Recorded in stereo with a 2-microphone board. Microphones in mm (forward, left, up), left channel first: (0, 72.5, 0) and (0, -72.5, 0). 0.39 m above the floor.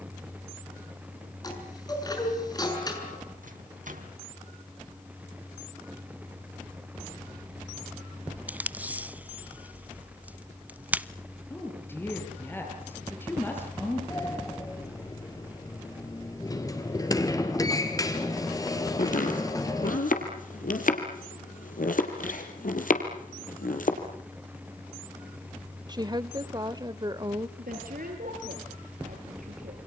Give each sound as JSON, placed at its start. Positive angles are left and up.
{"t": 1.4, "sound": "a chime", "side_deg": 25, "distance_m": 6.0}
{"t": 3.4, "sound": "a microwave", "side_deg": -70, "distance_m": 3.0}
{"t": 8.5, "sound": "tape being pulled", "side_deg": -10, "distance_m": 0.6}
{"t": 11.5, "sound": "a woman speaking", "side_deg": 15, "distance_m": 6.5}
{"t": 14.1, "sound": "a sliding door", "side_deg": 25, "distance_m": 2.5}
{"t": 19.0, "sound": "chopping", "side_deg": 70, "distance_m": 3.5}
{"t": 25.9, "sound": "a woman speaking", "side_deg": -30, "distance_m": 1.0}
{"t": 27.6, "sound": "a woman speaking", "side_deg": -80, "distance_m": 9.0}